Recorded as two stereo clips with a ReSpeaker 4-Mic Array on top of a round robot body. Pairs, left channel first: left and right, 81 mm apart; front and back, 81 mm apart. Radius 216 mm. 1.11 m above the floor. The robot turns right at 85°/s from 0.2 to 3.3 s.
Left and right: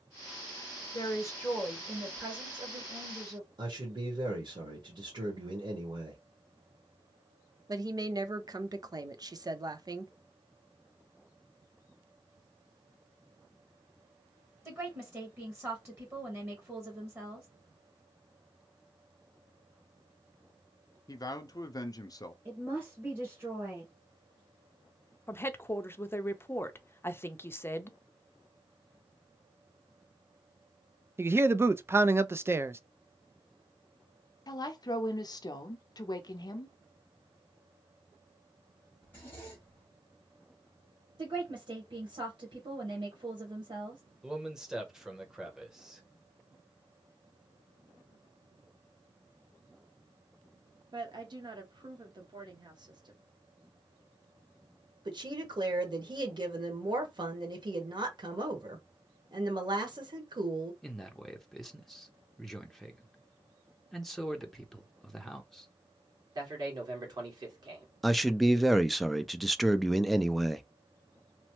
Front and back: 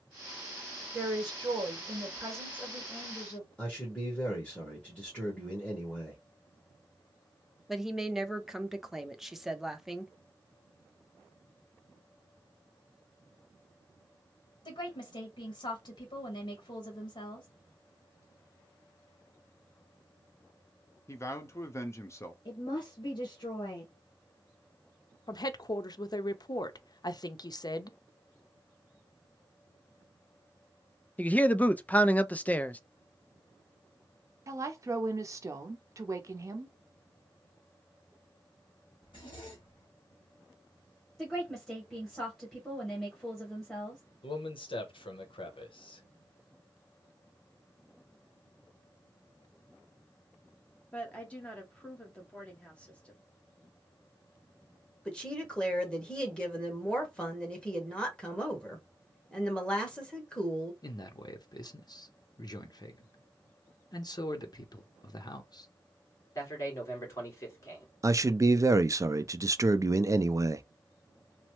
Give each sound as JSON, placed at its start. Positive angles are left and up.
{"t": 0.9, "sound": "a woman speaking", "azimuth_deg": 115, "distance_m": 1.5}
{"t": 3.6, "sound": "a man speaking", "azimuth_deg": -75, "distance_m": 1.4}
{"t": 7.7, "sound": "a woman speaking", "azimuth_deg": -95, "distance_m": 0.8}
{"t": 14.7, "sound": "a woman speaking", "azimuth_deg": -35, "distance_m": 1.4}
{"t": 21.1, "sound": "a man speaking", "azimuth_deg": 55, "distance_m": 0.6}
{"t": 22.4, "sound": "a woman speaking", "azimuth_deg": -25, "distance_m": 1.2}
{"t": 25.3, "sound": "a woman speaking", "azimuth_deg": 30, "distance_m": 0.6}
{"t": 31.2, "sound": "a man speaking", "azimuth_deg": -60, "distance_m": 0.5}
{"t": 34.5, "sound": "a woman speaking", "azimuth_deg": 130, "distance_m": 0.6}
{"t": 39.0, "sound": "a zipper", "azimuth_deg": 15, "distance_m": 0.9}
{"t": 41.2, "sound": "a woman speaking", "azimuth_deg": -90, "distance_m": 1.3}
{"t": 44.2, "sound": "a man speaking", "azimuth_deg": -5, "distance_m": 0.8}
{"t": 50.9, "sound": "a woman speaking", "azimuth_deg": -75, "distance_m": 1.0}
{"t": 55.0, "sound": "a woman speaking", "azimuth_deg": -75, "distance_m": 1.4}
{"t": 60.8, "sound": "a man speaking", "azimuth_deg": 0, "distance_m": 0.8}
{"t": 66.3, "sound": "a man speaking", "azimuth_deg": -55, "distance_m": 1.6}
{"t": 68.0, "sound": "a man speaking", "azimuth_deg": 180, "distance_m": 0.6}